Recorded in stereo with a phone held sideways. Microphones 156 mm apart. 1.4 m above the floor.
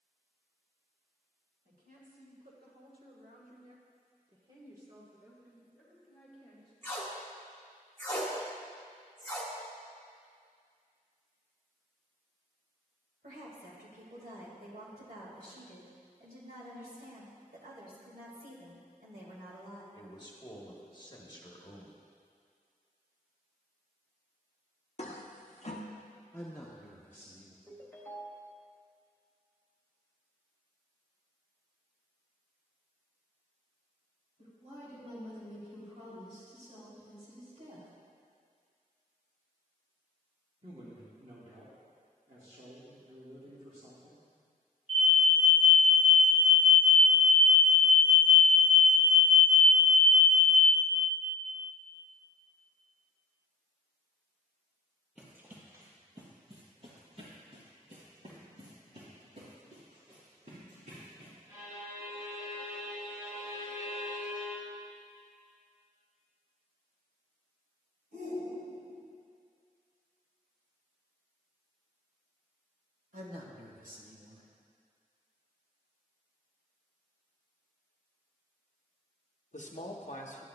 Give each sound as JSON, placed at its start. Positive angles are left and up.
{"t": 1.6, "sound": "a woman speaking", "side_deg": -75, "distance_m": 2.0}
{"t": 6.8, "sound": "tape being pulled", "side_deg": 15, "distance_m": 1.4}
{"t": 13.2, "sound": "a woman speaking", "side_deg": -80, "distance_m": 1.9}
{"t": 19.9, "sound": "a man speaking", "side_deg": 30, "distance_m": 1.2}
{"t": 25.0, "sound": "a toilet flushing", "side_deg": 50, "distance_m": 0.6}
{"t": 26.3, "sound": "a man speaking", "side_deg": 15, "distance_m": 0.6}
{"t": 27.7, "sound": "a ringtone", "side_deg": 15, "distance_m": 0.9}
{"t": 34.4, "sound": "a woman speaking", "side_deg": -55, "distance_m": 3.0}
{"t": 40.6, "sound": "a man speaking", "side_deg": -50, "distance_m": 1.5}
{"t": 44.9, "sound": "an alarm", "side_deg": -60, "distance_m": 1.8}
{"t": 55.2, "sound": "running footsteps", "side_deg": -10, "distance_m": 1.6}
{"t": 61.5, "sound": "a violin", "side_deg": -20, "distance_m": 2.5}
{"t": 68.1, "sound": "a shout", "side_deg": -70, "distance_m": 1.9}
{"t": 73.1, "sound": "a man speaking", "side_deg": -65, "distance_m": 1.3}
{"t": 79.5, "sound": "a man speaking", "side_deg": 55, "distance_m": 0.8}